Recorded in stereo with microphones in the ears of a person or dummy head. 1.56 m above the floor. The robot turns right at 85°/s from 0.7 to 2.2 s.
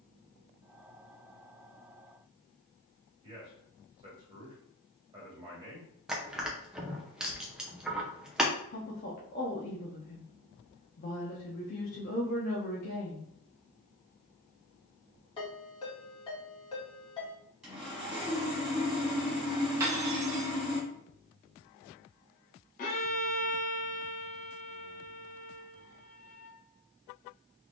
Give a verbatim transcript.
Yes, said Scrooge. That is my name. Papa thought all evil of him. Violet had refused him over and over again.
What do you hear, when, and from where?
3.2 s a man speaking: 20° right (ahead or behind), 1.4 m
6.1 s crushing: 5° right (ahead or behind), 0.5 m
8.7 s a woman speaking: 45° left (ahead or behind), 0.7 m
15.4 s a ringtone: 25° left (ahead or behind), 1.8 m
17.6 s sawing: 5° right (ahead or behind), 1.3 m
19.8 s cutlery clinking: 15° right (ahead or behind), 0.9 m
22.8 s a violin: 40° left (ahead or behind), 0.9 m